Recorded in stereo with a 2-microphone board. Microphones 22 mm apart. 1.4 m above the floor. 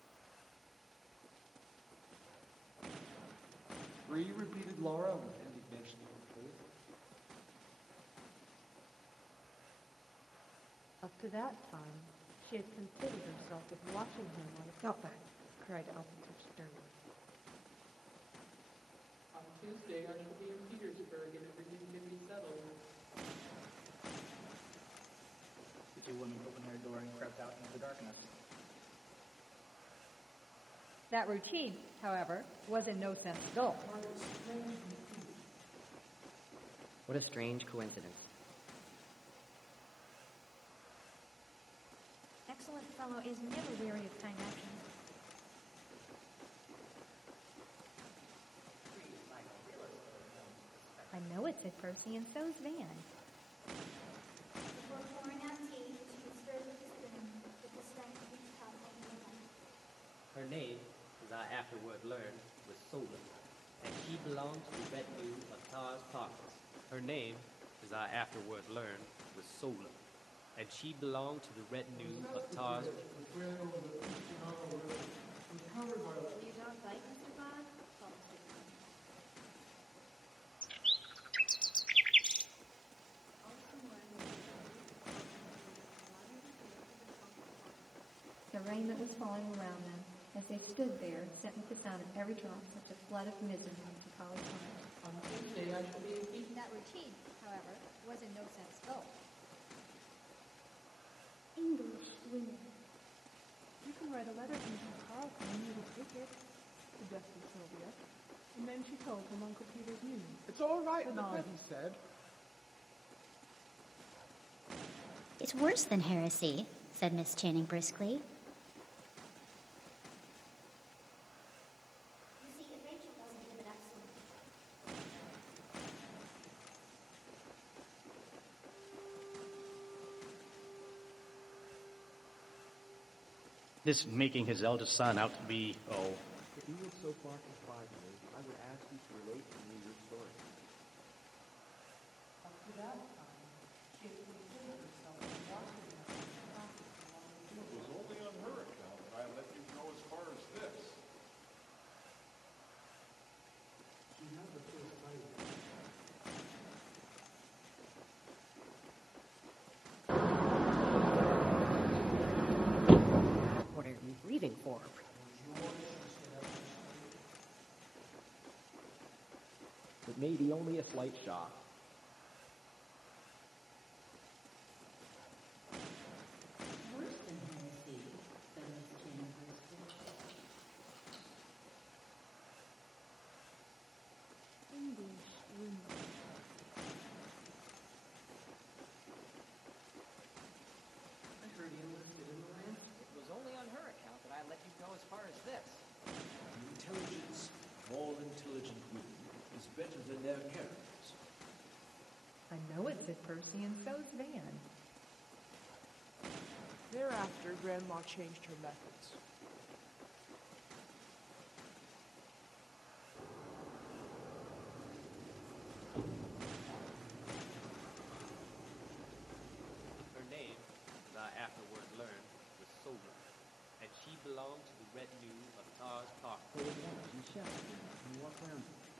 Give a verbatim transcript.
Three, repeated Laura, with Andy mentioning it. Up to that time, she had considered herself with watching him on a cupboard, cried Alphatich sternly. On Tuesday, I shall be in Petersburg and everything can be settled. The two women opened their door and crept out into the darkness. That routine, however, was in no sense dull. What a strange coincidence. Excellent fellow is never weary of kind action. I know it, said Percy, and so's Van. Before pouring out tea, she was stirred with a spoon, with the strength of each cup and the Her name, as I afterward learned, was Solon, and she belonged to the retinue of Tar's partners. Her name, as I afterward learned, was Solon, and she belonged to the retinue of Tar's. You don't like Mister Bond? The rain that was falling around them, as they stood there, sent with the sound of every drop such a flood of misery into Polly's heart. On Tuesday, I shall be eating. That routine, however, was in no sense dull. English women. You can write a letter to Missus Carlton and you will take it, suggested Sylvia. And then she told him Uncle Peter's news. It's all right, Ma, he said. It's worse than heresy, said Miss Channing briskly. This making his eldest son out to be, oh. If you will so far confide in me, I would ask you to relate to me your story. Up to that time, she had considered herself watching him on the process along the field. It was only on her account that I let you go as far as this. She had the first sight of it. Breathing for. It may be only a slight shock. Worse than heresy, said Miss Chambers. English women. I heard he enlisted in the Lance. It was only on her account that I let you go as far as this. The intelligence of all intelligent women is better than their characters. I know it, said Percy, and so's Van. Thereafter, Grandma changed her methods. Her name, as I afterward learned, was Solon, and she belonged to the retinue of Tar's Park. You walk around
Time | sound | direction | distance
4.1 | a man speaking | 70° right (ahead or behind) | 2 m
11.0 | a woman speaking | 90° left | 1.1 m
14.8 | a woman speaking | 70° right (ahead or behind) | 1.3 m
19.3 | a woman speaking | 80° right | 5 m
26.0 | a man speaking | 75° left (ahead or behind) | 2 m
31.1 | a woman speaking | 80° right | 0.9 m
33.8 | a woman speaking | 20° right (ahead or behind) | 9 m
37.1 | a man speaking | 65° left (ahead or behind) | 0.7 m
42.5 | a woman speaking | 25° left (ahead or behind) | 1.8 m
48.9 | a woman speaking | 85° right | 9.5 m
51.1 | a woman speaking | 60° left (ahead or behind) | 0.8 m
54.8 | a woman speaking | 10° left (ahead or behind) | 7 m
60.4 | a man speaking | 65° left (ahead or behind) | 1.1 m
66.9 | a man speaking | 15° left (ahead or behind) | 0.7 m
71.9 | a man speaking | 70° right (ahead or behind) | 9 m
76.3 | a woman speaking | 55° right (ahead or behind) | 3 m
80.6 | a bird | 40° left (ahead or behind) | 0.6 m
83.4 | a woman speaking | 70° right (ahead or behind) | 4.5 m
88.5 | a woman speaking | 65° left (ahead or behind) | 2.5 m
95.0 | a woman speaking | 65° right (ahead or behind) | 5.5 m
96.5 | a woman speaking | 30° right (ahead or behind) | 1.4 m
101.6 | a woman speaking | 80° left | 2.5 m
103.8 | a woman speaking | 85° left | 1.0 m
110.5 | a woman speaking | 50° right (ahead or behind) | 1.2 m
115.4 | a woman speaking | 20° left (ahead or behind) | 0.7 m
122.4 | a woman speaking | 15° right (ahead or behind) | 7.5 m
128.6 | a flute | 90° right | 7.5 m
133.8 | a man speaking | 45° right (ahead or behind) | 0.7 m
136.6 | a man speaking | 70° left (ahead or behind) | 1.2 m
142.4 | a woman speaking | 20° left (ahead or behind) | 7.5 m
147.5 | a man speaking | 35° right (ahead or behind) | 3.5 m
154.1 | a man speaking | 70° right (ahead or behind) | 4.5 m
160.1 | a door slam | 45° right (ahead or behind) | 0.9 m
163.7 | a woman speaking | 55° left (ahead or behind) | 0.8 m
165.1 | a man speaking | 45° right (ahead or behind) | 9.5 m
170.1 | a man speaking | 75° right (ahead or behind) | 0.8 m
176.7 | a woman speaking | 55° right (ahead or behind) | 3.5 m
179.9 | keys jangling | 30° right (ahead or behind) | 6 m
184.7 | a woman speaking | 65° left (ahead or behind) | 0.9 m
191.4 | a man speaking | 85° right | 3.5 m
193.0 | a man speaking | 35° left (ahead or behind) | 1.7 m
196.5 | a man speaking | 20° left (ahead or behind) | 3 m
202.5 | a woman speaking | 70° left (ahead or behind) | 1.6 m
206.9 | a woman speaking | 10° left (ahead or behind) | 1.0 m
213.2 | a door slam | 25° left (ahead or behind) | 3 m
220.1 | a man speaking | 55° right (ahead or behind) | 1.2 m
226.5 | a man speaking | 10° right (ahead or behind) | 1.4 m